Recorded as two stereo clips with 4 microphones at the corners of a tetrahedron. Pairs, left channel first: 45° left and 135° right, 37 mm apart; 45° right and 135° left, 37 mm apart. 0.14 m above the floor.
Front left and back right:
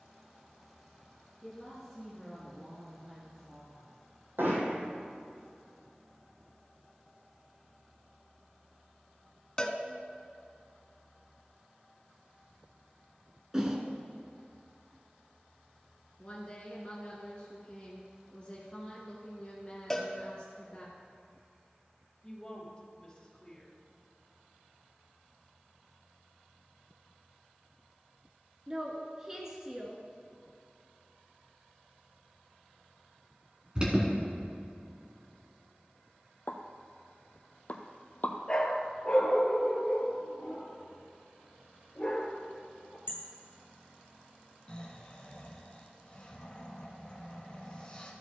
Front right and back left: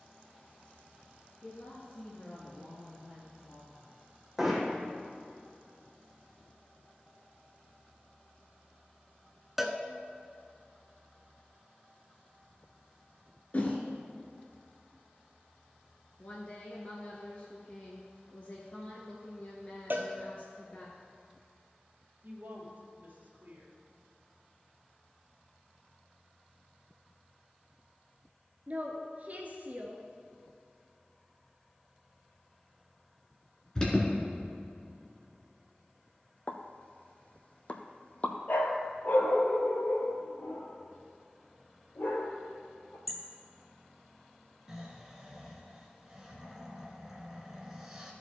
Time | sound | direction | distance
1.4 | a woman speaking | 30° right | 1.9 m
4.4 | hammering | 135° right | 1.7 m
9.6 | a cowbell | 65° left | 0.7 m
13.5 | a whoosh | 70° right | 1.5 m
16.2 | a woman speaking | 10° right | 1.5 m
19.9 | a cowbell | 125° left | 1.2 m
22.2 | a woman speaking | 120° left | 2.5 m
28.7 | a woman speaking | 155° left | 1.8 m
33.8 | an alarm | 95° right | 2.5 m
36.5 | a pop | 10° left | 0.9 m
38.5 | a dog barking | 15° right | 1.0 m
43.1 | hammering | 50° left | 2 m
44.7 | snoring | 70° left | 1.3 m